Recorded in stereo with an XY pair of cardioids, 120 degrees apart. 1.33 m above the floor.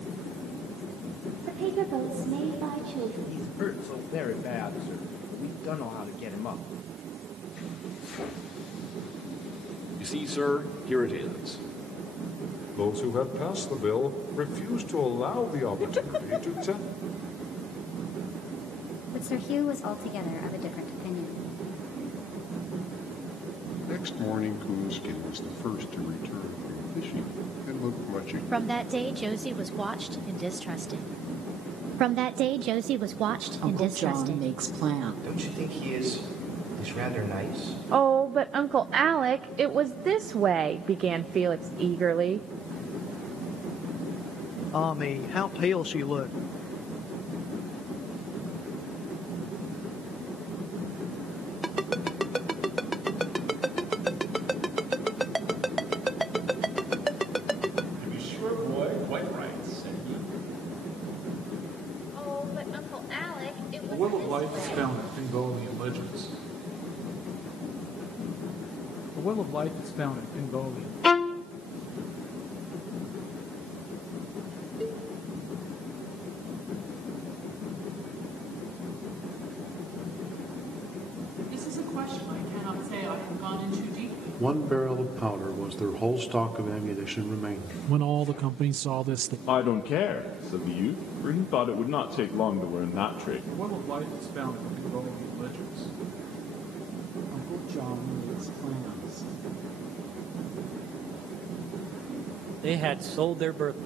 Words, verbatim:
The paper boats made by children. He's hurt so very bad, sir. We don't know how to get him up. You see, sir, here it is. Those who have passed the bill refuse to allow the opportunity to tell. But Sir Hugh was altogether of a different opinion. Next morning, Coonskin was the first to return from fishing and looked much aggrieved. From that day, Josie was watched and distrusted. From that day, Josie was watched Uncle and distrusted. John makes plans. Don't you think he is? He's rather nice. Oh, but Uncle Alec, it was this way, began Felix eagerly. Ah, me, how pale she looked. The well of life is found in Fingolian. This is a question I cannot say I have gone into deeply. One barrel of powder was their whole stock of ammunition remained. When all the company saw this, the I don't care, said the youth, for he thought it would not take long to learn that trick. The well of life is found in Fingolian legends. Uncle John makes plans. They had sold their birthright.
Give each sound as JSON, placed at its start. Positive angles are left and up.
{"t": 1.5, "sound": "a woman speaking", "azimuth_deg": -70, "distance_m": 4.5}
{"t": 3.3, "sound": "a man speaking", "azimuth_deg": 70, "distance_m": 1.5}
{"t": 10.0, "sound": "a man speaking", "azimuth_deg": 15, "distance_m": 3.5}
{"t": 12.8, "sound": "a man speaking", "azimuth_deg": 40, "distance_m": 3.5}
{"t": 15.8, "sound": "a giggle", "azimuth_deg": 45, "distance_m": 0.7}
{"t": 19.1, "sound": "a woman speaking", "azimuth_deg": 70, "distance_m": 3.0}
{"t": 23.9, "sound": "a man speaking", "azimuth_deg": 55, "distance_m": 3.0}
{"t": 28.5, "sound": "a woman speaking", "azimuth_deg": -15, "distance_m": 1.4}
{"t": 32.0, "sound": "a woman speaking", "azimuth_deg": -65, "distance_m": 0.7}
{"t": 33.6, "sound": "a woman speaking", "azimuth_deg": -65, "distance_m": 2.0}
{"t": 35.2, "sound": "a man speaking", "azimuth_deg": -55, "distance_m": 8.0}
{"t": 37.9, "sound": "a woman speaking", "azimuth_deg": -45, "distance_m": 0.7}
{"t": 44.7, "sound": "a man speaking", "azimuth_deg": 45, "distance_m": 0.9}
{"t": 51.6, "sound": "a ringtone", "azimuth_deg": -5, "distance_m": 0.8}
{"t": 58.0, "sound": "a man speaking", "azimuth_deg": -70, "distance_m": 8.0}
{"t": 62.1, "sound": "a woman speaking", "azimuth_deg": 30, "distance_m": 5.0}
{"t": 63.9, "sound": "a man speaking", "azimuth_deg": -65, "distance_m": 4.0}
{"t": 69.2, "sound": "a man speaking", "azimuth_deg": 40, "distance_m": 1.0}
{"t": 71.0, "sound": "a violin", "azimuth_deg": 35, "distance_m": 1.0}
{"t": 74.8, "sound": "a cowbell", "azimuth_deg": 10, "distance_m": 1.5}
{"t": 81.5, "sound": "a woman speaking", "azimuth_deg": -70, "distance_m": 10.0}
{"t": 84.4, "sound": "a man speaking", "azimuth_deg": -10, "distance_m": 3.5}
{"t": 87.9, "sound": "a man speaking", "azimuth_deg": -65, "distance_m": 0.6}
{"t": 89.5, "sound": "a man speaking", "azimuth_deg": 65, "distance_m": 1.4}
{"t": 93.5, "sound": "a man speaking", "azimuth_deg": -50, "distance_m": 2.5}
{"t": 97.3, "sound": "a woman speaking", "azimuth_deg": -55, "distance_m": 2.5}
{"t": 102.6, "sound": "a man speaking", "azimuth_deg": -60, "distance_m": 1.0}